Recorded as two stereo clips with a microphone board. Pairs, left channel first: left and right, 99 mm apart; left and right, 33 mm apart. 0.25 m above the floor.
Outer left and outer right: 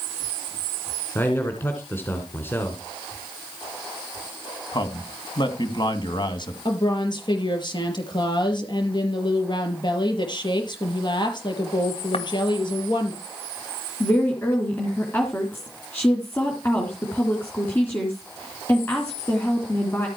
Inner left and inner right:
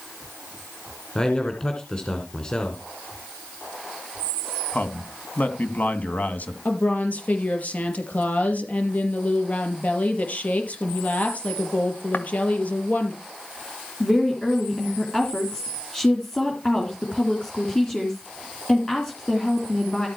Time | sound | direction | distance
1.1 | a man speaking | 20° left (ahead or behind) | 2.5 m
4.7 | a man speaking | 50° left (ahead or behind) | 2.5 m
6.7 | a woman speaking | 50° left (ahead or behind) | 4.5 m
12.1 | footsteps | 70° left (ahead or behind) | 1.8 m
14.0 | a woman speaking | 20° left (ahead or behind) | 3 m